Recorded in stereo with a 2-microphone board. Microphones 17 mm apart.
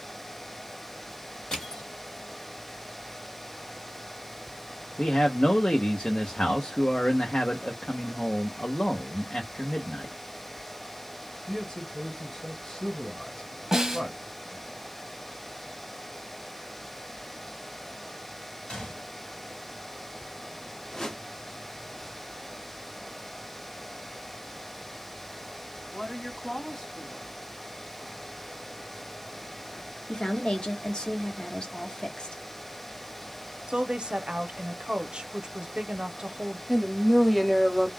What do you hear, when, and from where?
1.5 s crushing: 45° left (ahead or behind), 1.7 m
5.0 s a man speaking: 75° left (ahead or behind), 0.7 m
11.5 s a man speaking: 35° left (ahead or behind), 1.5 m
13.7 s a snare drum: 25° right (ahead or behind), 0.8 m
18.7 s a gunshot: 80° left, 1.6 m
20.9 s a whoosh: 40° left (ahead or behind), 0.7 m
25.9 s a woman speaking: 30° left (ahead or behind), 1.3 m
30.1 s a woman speaking: 65° left (ahead or behind), 1.1 m
33.7 s a woman speaking: 65° right (ahead or behind), 0.6 m
36.7 s a woman speaking: 5° left (ahead or behind), 0.8 m